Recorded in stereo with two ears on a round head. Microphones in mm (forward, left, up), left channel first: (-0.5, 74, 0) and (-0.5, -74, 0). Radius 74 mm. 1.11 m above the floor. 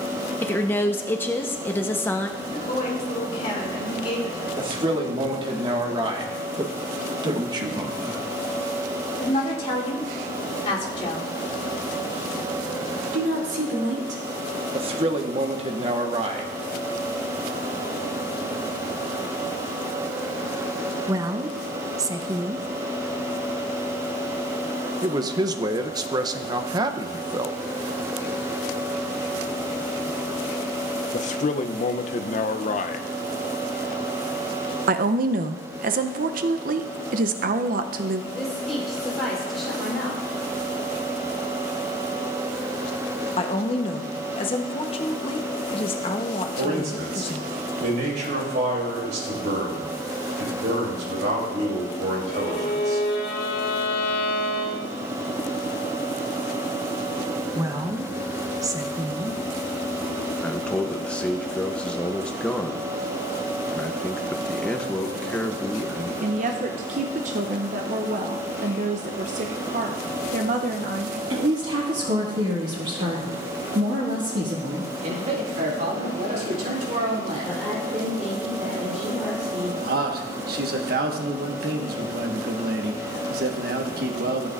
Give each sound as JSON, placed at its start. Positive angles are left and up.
{"t": 0.4, "sound": "a woman speaking", "side_deg": 15, "distance_m": 0.8}
{"t": 2.4, "sound": "a woman speaking", "side_deg": 30, "distance_m": 5.0}
{"t": 4.6, "sound": "a man speaking", "side_deg": -30, "distance_m": 1.5}
{"t": 6.6, "sound": "a man speaking", "side_deg": -25, "distance_m": 1.1}
{"t": 9.2, "sound": "a woman speaking", "side_deg": 40, "distance_m": 3.0}
{"t": 13.1, "sound": "a woman speaking", "side_deg": -85, "distance_m": 2.5}
{"t": 14.7, "sound": "a man speaking", "side_deg": -35, "distance_m": 1.1}
{"t": 21.1, "sound": "a woman speaking", "side_deg": -20, "distance_m": 0.6}
{"t": 25.0, "sound": "a man speaking", "side_deg": -25, "distance_m": 0.6}
{"t": 31.1, "sound": "a man speaking", "side_deg": 45, "distance_m": 0.6}
{"t": 34.9, "sound": "a woman speaking", "side_deg": -55, "distance_m": 0.5}
{"t": 38.3, "sound": "a woman speaking", "side_deg": 0, "distance_m": 4.0}
{"t": 43.4, "sound": "a woman speaking", "side_deg": 35, "distance_m": 0.9}
{"t": 46.6, "sound": "a man speaking", "side_deg": -70, "distance_m": 3.0}
{"t": 52.3, "sound": "a violin", "side_deg": 65, "distance_m": 1.2}
{"t": 57.5, "sound": "a woman speaking", "side_deg": -20, "distance_m": 0.8}
{"t": 60.4, "sound": "a man speaking", "side_deg": 5, "distance_m": 0.6}
{"t": 66.2, "sound": "a woman speaking", "side_deg": -50, "distance_m": 0.6}
{"t": 71.3, "sound": "a woman speaking", "side_deg": -45, "distance_m": 1.9}
{"t": 75.0, "sound": "a man speaking", "side_deg": -45, "distance_m": 2.5}
{"t": 77.5, "sound": "a woman speaking", "side_deg": -10, "distance_m": 3.5}
{"t": 79.8, "sound": "a man speaking", "side_deg": -60, "distance_m": 1.2}